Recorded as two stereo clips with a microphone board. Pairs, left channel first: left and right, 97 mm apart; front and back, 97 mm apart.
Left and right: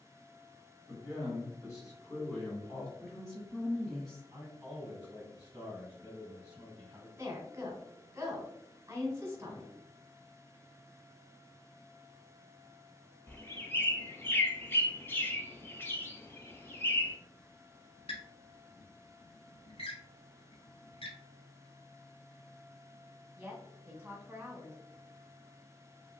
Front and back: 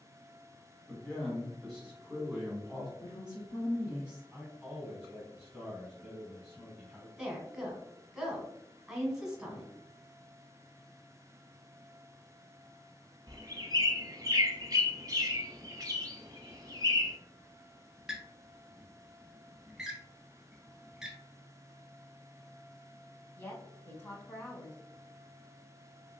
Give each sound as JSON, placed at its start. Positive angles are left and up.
{"t": 0.9, "sound": "a man speaking", "azimuth_deg": 70, "distance_m": 1.9}
{"t": 3.0, "sound": "a woman speaking", "azimuth_deg": -10, "distance_m": 1.6}
{"t": 4.3, "sound": "a man speaking", "azimuth_deg": -145, "distance_m": 1.5}
{"t": 7.2, "sound": "a woman speaking", "azimuth_deg": -105, "distance_m": 1.1}
{"t": 13.3, "sound": "a bird", "azimuth_deg": 150, "distance_m": 0.5}
{"t": 17.4, "sound": "a squeak", "azimuth_deg": 95, "distance_m": 0.7}
{"t": 23.4, "sound": "a woman speaking", "azimuth_deg": -30, "distance_m": 1.1}